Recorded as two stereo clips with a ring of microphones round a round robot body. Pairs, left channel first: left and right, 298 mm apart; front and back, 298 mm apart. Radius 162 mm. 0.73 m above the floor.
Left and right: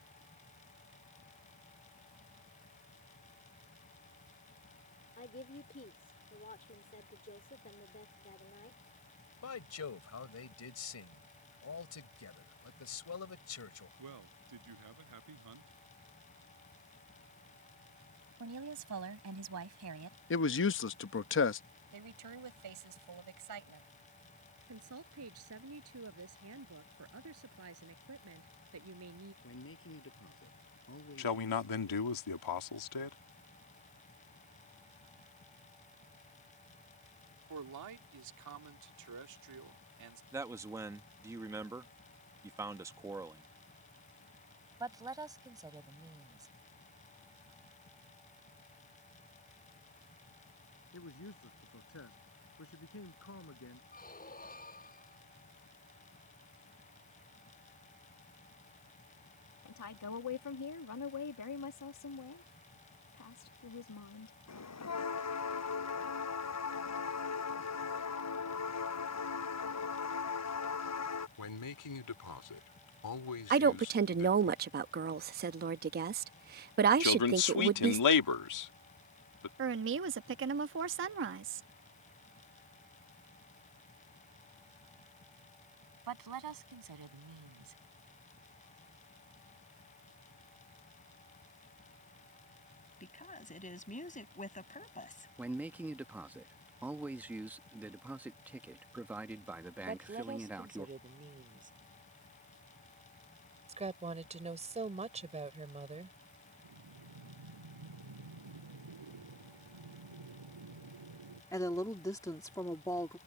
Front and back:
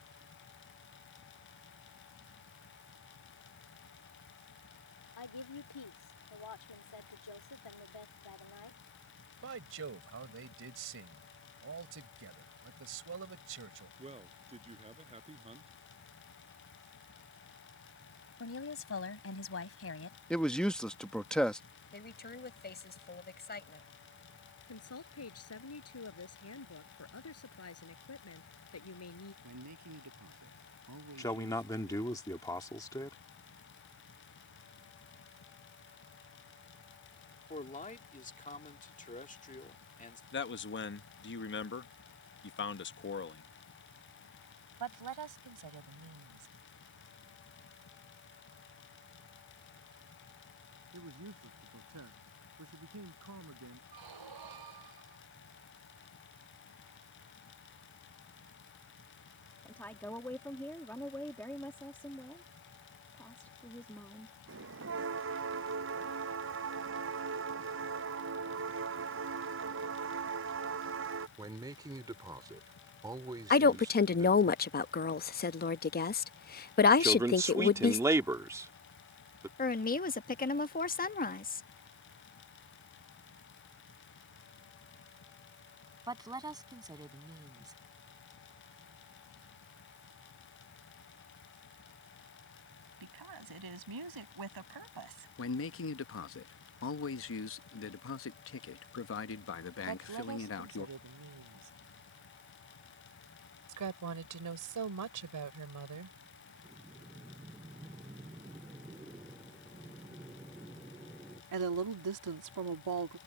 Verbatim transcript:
I give you peace, the watchman said to Joseph and Liveth that night. By Jove, how they did sing, all together, like the swell of a church. Well, did you have a happy hunt? Cornelius Fuller and his wife, Harriet. It was useless to protest. They returned with faces full of excitement. Consult page seventy-two of this handbook for other supplies and equipment that you may need when making a deposit. Always Shall we not then do as the apostles did? For light is common to terrestrial and... That was when, do you remember, you found us quarreling. But let us consider the means. It was useless to protest, so she became calm again. Can't I go away from here, run away, bury myself somewhere? Passed through his mind. When making a deposit, always I don't pretend to know much about girls, said Lord De Guest, but I should think it would be... Children sweet in labors. But her and me was a picking 'em before sunrise. But let us consider the means. Because it is music with a purpose. When making a deposit, always use the deposit ticket provided by the bank, filling it out your... The means. Scrap wanted to know so much about her mother. At a little distance from a bald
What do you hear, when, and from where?
5.2 s a woman speaking: 25° left
9.4 s a man speaking: 130° left
14.0 s a man speaking: 110° right
18.4 s a woman speaking: 45° right
20.3 s a man speaking: 85° left
21.9 s a woman speaking: 55° right
24.7 s a woman speaking: 40° right
29.4 s a man speaking: 135° left
31.2 s a man speaking: 80° left
37.5 s a man speaking: 65° right
40.3 s a man speaking: 15° right
44.8 s a woman speaking: 170° right
50.9 s a man speaking: 135° left
53.9 s a squeak: 150° left
59.6 s a woman speaking: 85° left
64.5 s a bell: 125° left
71.4 s a man speaking: 100° left
73.5 s a woman speaking: 45° right
77.0 s a man speaking: 100° left
79.6 s a woman speaking: 55° right
86.1 s a woman speaking: 100° right
93.0 s a woman speaking: 155° left
95.4 s a man speaking: 10° right
99.9 s a woman speaking: 155° right
103.7 s a woman speaking: 160° right
106.6 s breathing: 100° right
111.5 s a woman speaking: 170° left